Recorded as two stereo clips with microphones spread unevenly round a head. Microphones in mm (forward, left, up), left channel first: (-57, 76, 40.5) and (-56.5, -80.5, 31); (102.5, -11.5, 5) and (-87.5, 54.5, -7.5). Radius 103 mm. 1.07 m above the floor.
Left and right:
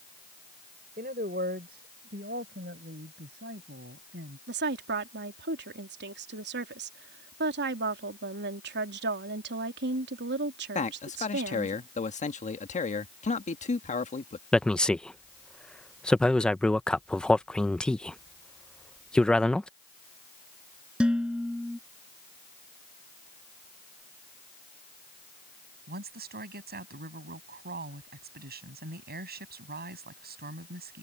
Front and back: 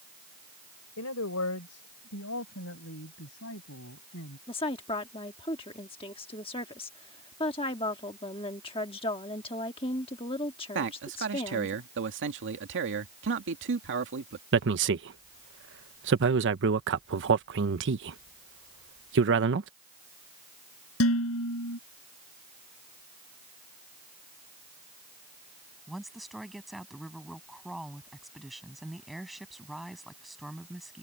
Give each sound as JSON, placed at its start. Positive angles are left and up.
{"t": 1.0, "sound": "a man speaking", "azimuth_deg": -40}
{"t": 4.5, "sound": "a woman speaking", "azimuth_deg": -85}
{"t": 10.8, "sound": "a man speaking", "azimuth_deg": 135}
{"t": 14.5, "sound": "a man speaking", "azimuth_deg": 175}
{"t": 21.0, "sound": "dishes clattering", "azimuth_deg": -5}
{"t": 25.9, "sound": "a woman speaking", "azimuth_deg": -110}